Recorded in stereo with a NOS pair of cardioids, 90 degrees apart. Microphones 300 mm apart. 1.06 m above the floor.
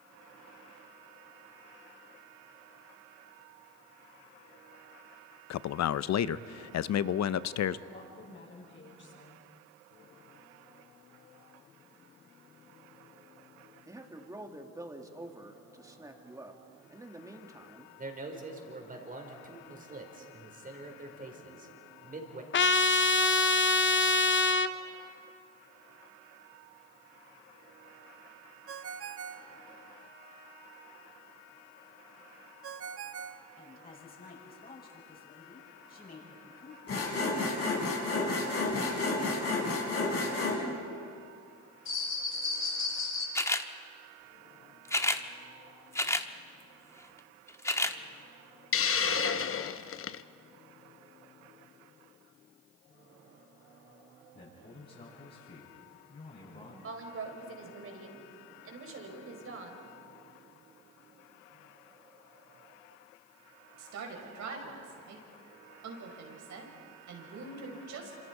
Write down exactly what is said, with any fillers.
A couple of hours later, as Mabel went upstairs, they have to roll their bellies over to snap you up, and in the meantime, their noses were but longitudinal slits in the center of their faces, midway. And as this night was launched with this lady, she made it himself to his feet, yawning wrong. Bolingbroke was in his meridian, and Richelieu his dawn. Started the drive last night, Uncle Philip said, and boomed just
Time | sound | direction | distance
5.5 | a man speaking | 65° left | 0.6 m
7.9 | a woman speaking | 40° left | 9 m
13.9 | a man speaking | 10° right | 2.5 m
18.0 | a man speaking | 30° right | 5 m
22.5 | a trumpet | 40° left | 0.6 m
28.7 | a ringtone | 50° right | 1.1 m
33.6 | a woman speaking | 30° left | 7.5 m
36.9 | sawing | 50° left | 6.5 m
41.9 | a bell | 45° left | 7 m
43.4 | a camera shutter | 10° left | 1.2 m
48.7 | a hiss | 45° left | 0.8 m
54.3 | a man speaking | 35° left | 8 m
56.8 | a woman speaking | 45° right | 4.5 m
63.8 | a woman speaking | 70° right | 5.5 m